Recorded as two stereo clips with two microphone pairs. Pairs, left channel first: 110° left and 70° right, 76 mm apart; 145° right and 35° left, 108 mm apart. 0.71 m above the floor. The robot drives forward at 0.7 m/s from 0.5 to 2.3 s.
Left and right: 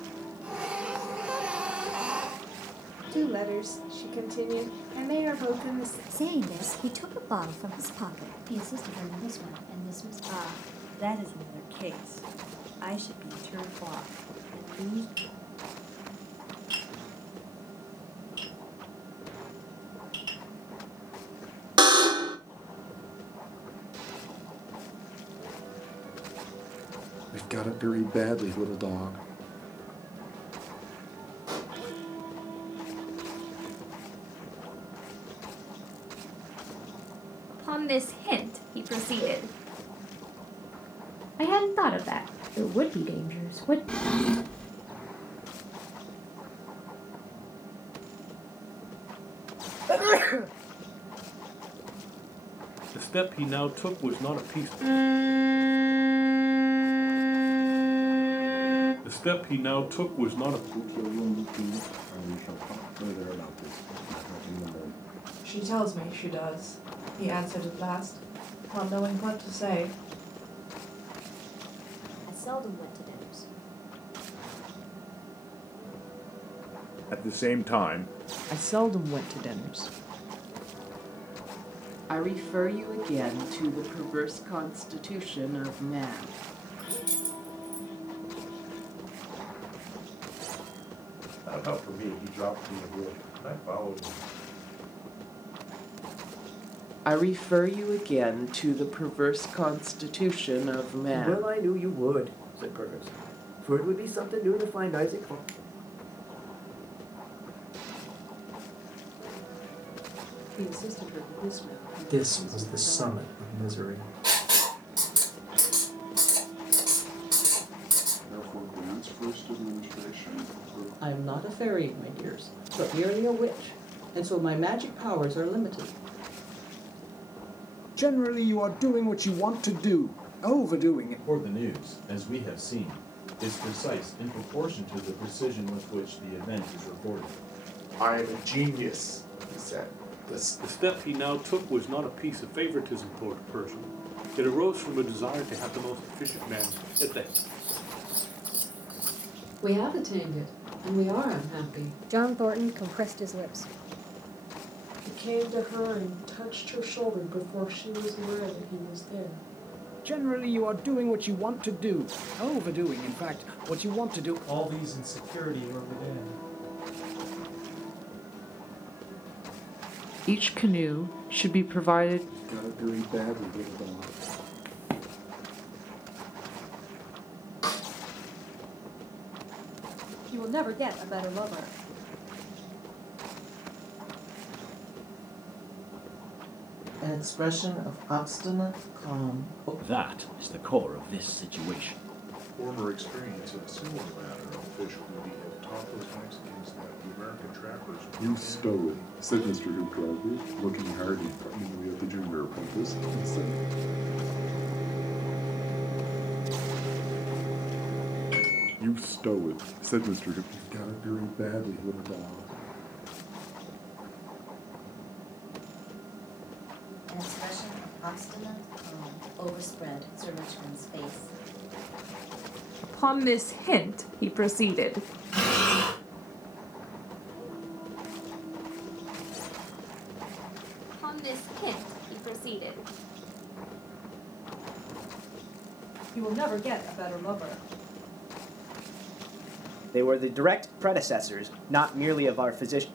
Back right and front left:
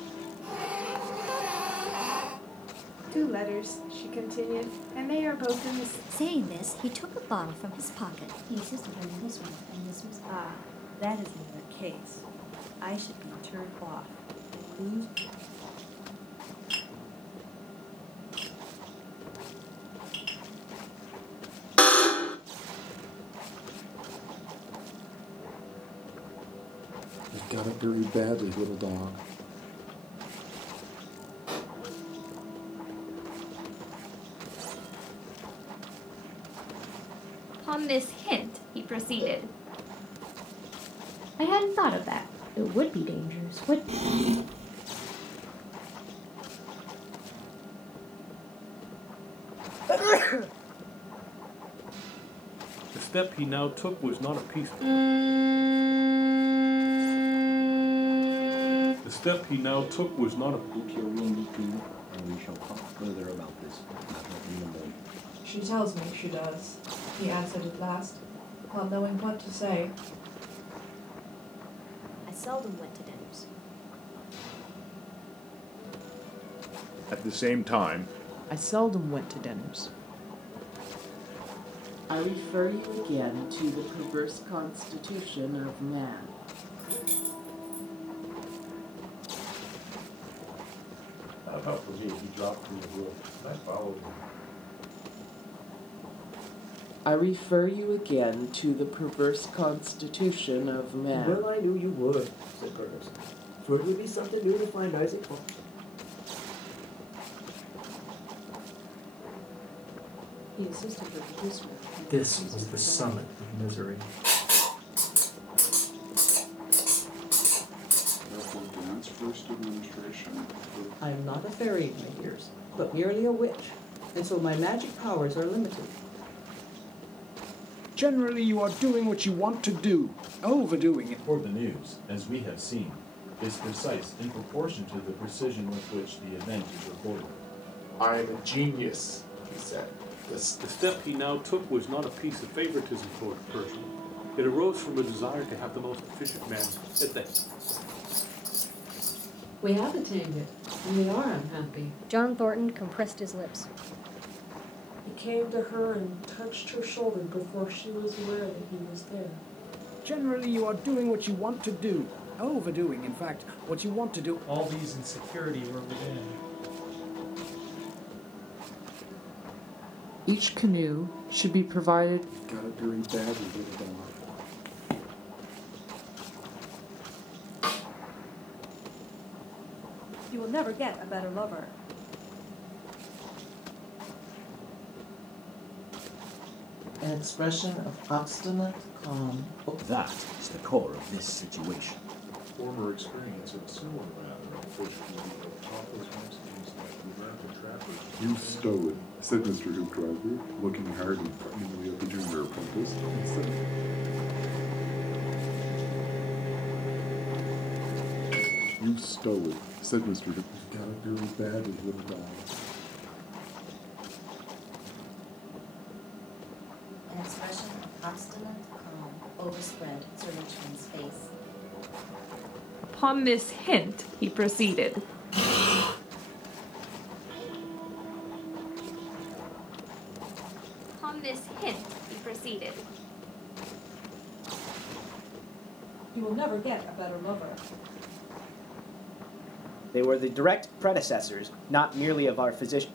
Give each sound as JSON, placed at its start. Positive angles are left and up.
{"t": 3.1, "sound": "a woman speaking", "azimuth_deg": -70, "distance_m": 1.8}
{"t": 6.1, "sound": "a woman speaking", "azimuth_deg": -60, "distance_m": 1.0}
{"t": 8.5, "sound": "a woman speaking", "azimuth_deg": 25, "distance_m": 1.3}
{"t": 10.3, "sound": "a woman speaking", "azimuth_deg": -25, "distance_m": 1.1}
{"t": 15.2, "sound": "tapping", "azimuth_deg": -55, "distance_m": 4.5}
{"t": 21.8, "sound": "a buzzer", "azimuth_deg": -65, "distance_m": 0.9}
{"t": 27.3, "sound": "a man speaking", "azimuth_deg": 25, "distance_m": 0.7}
{"t": 31.5, "sound": "a pop", "azimuth_deg": -40, "distance_m": 4.0}
{"t": 37.5, "sound": "a woman speaking", "azimuth_deg": -40, "distance_m": 1.2}
{"t": 39.2, "sound": "a cowbell", "azimuth_deg": -175, "distance_m": 3.5}
{"t": 41.4, "sound": "a woman speaking", "azimuth_deg": 160, "distance_m": 0.8}
{"t": 43.9, "sound": "a drawer", "azimuth_deg": 30, "distance_m": 0.7}
{"t": 49.9, "sound": "a sneeze", "azimuth_deg": -95, "distance_m": 0.6}
{"t": 52.9, "sound": "a man speaking", "azimuth_deg": 155, "distance_m": 0.8}
{"t": 54.8, "sound": "a violin", "azimuth_deg": -10, "distance_m": 0.9}
{"t": 59.0, "sound": "a man speaking", "azimuth_deg": 165, "distance_m": 1.4}
{"t": 60.7, "sound": "a man speaking", "azimuth_deg": 115, "distance_m": 0.8}
{"t": 65.4, "sound": "a woman speaking", "azimuth_deg": 165, "distance_m": 3.0}
{"t": 72.3, "sound": "a woman speaking", "azimuth_deg": 125, "distance_m": 1.7}
{"t": 77.1, "sound": "a man speaking", "azimuth_deg": 110, "distance_m": 0.5}
{"t": 78.5, "sound": "a woman speaking", "azimuth_deg": -25, "distance_m": 0.5}
{"t": 82.1, "sound": "a woman speaking", "azimuth_deg": 10, "distance_m": 1.4}
{"t": 86.8, "sound": "keys jangling", "azimuth_deg": -45, "distance_m": 2.5}
{"t": 91.5, "sound": "a man speaking", "azimuth_deg": -170, "distance_m": 3.0}
{"t": 97.0, "sound": "a woman speaking", "azimuth_deg": -165, "distance_m": 1.0}
{"t": 101.1, "sound": "a man speaking", "azimuth_deg": -135, "distance_m": 1.6}
{"t": 105.5, "sound": "a finger snap", "azimuth_deg": 0, "distance_m": 0.8}
{"t": 110.6, "sound": "a woman speaking", "azimuth_deg": 165, "distance_m": 1.7}
{"t": 112.1, "sound": "a man speaking", "azimuth_deg": -75, "distance_m": 1.9}
{"t": 114.2, "sound": "writing", "azimuth_deg": -75, "distance_m": 2.5}
{"t": 118.3, "sound": "a man speaking", "azimuth_deg": -60, "distance_m": 4.5}
{"t": 121.0, "sound": "a woman speaking", "azimuth_deg": -85, "distance_m": 1.7}
{"t": 128.0, "sound": "a man speaking", "azimuth_deg": 110, "distance_m": 0.8}
{"t": 131.3, "sound": "a man speaking", "azimuth_deg": 150, "distance_m": 3.0}
{"t": 138.0, "sound": "a man speaking", "azimuth_deg": -100, "distance_m": 2.0}
{"t": 140.6, "sound": "a man speaking", "azimuth_deg": -25, "distance_m": 1.3}
{"t": 146.2, "sound": "scissors", "azimuth_deg": -120, "distance_m": 1.2}
{"t": 149.6, "sound": "a woman speaking", "azimuth_deg": -40, "distance_m": 2.5}
{"t": 152.1, "sound": "a woman speaking", "azimuth_deg": -50, "distance_m": 0.6}
{"t": 155.1, "sound": "a woman speaking", "azimuth_deg": -75, "distance_m": 3.5}
{"t": 160.1, "sound": "a man speaking", "azimuth_deg": -20, "distance_m": 0.6}
{"t": 164.5, "sound": "a man speaking", "azimuth_deg": 130, "distance_m": 3.5}
{"t": 170.3, "sound": "a woman speaking", "azimuth_deg": 50, "distance_m": 0.6}
{"t": 172.3, "sound": "a man speaking", "azimuth_deg": -50, "distance_m": 1.4}
{"t": 174.7, "sound": "a crack", "azimuth_deg": -100, "distance_m": 1.0}
{"t": 177.6, "sound": "a snare drum", "azimuth_deg": 140, "distance_m": 1.8}
{"t": 180.3, "sound": "a woman speaking", "azimuth_deg": -80, "distance_m": 1.2}
{"t": 187.0, "sound": "a woman speaking", "azimuth_deg": -95, "distance_m": 1.6}
{"t": 189.8, "sound": "a man speaking", "azimuth_deg": -10, "distance_m": 0.6}
{"t": 192.6, "sound": "a man speaking", "azimuth_deg": -165, "distance_m": 2.0}
{"t": 198.2, "sound": "a man speaking", "azimuth_deg": 145, "distance_m": 1.4}
{"t": 202.5, "sound": "a microwave", "azimuth_deg": -60, "distance_m": 3.0}
{"t": 208.8, "sound": "a man speaking", "azimuth_deg": -120, "distance_m": 0.7}
{"t": 210.5, "sound": "a man speaking", "azimuth_deg": -125, "distance_m": 1.4}
{"t": 217.1, "sound": "a woman speaking", "azimuth_deg": 160, "distance_m": 4.0}
{"t": 222.8, "sound": "a woman speaking", "azimuth_deg": 140, "distance_m": 0.6}
{"t": 225.3, "sound": "breathing", "azimuth_deg": -175, "distance_m": 2.5}
{"t": 230.8, "sound": "a woman speaking", "azimuth_deg": 130, "distance_m": 1.6}
{"t": 236.2, "sound": "a woman speaking", "azimuth_deg": 180, "distance_m": 3.0}
{"t": 239.9, "sound": "a man speaking", "azimuth_deg": -95, "distance_m": 0.8}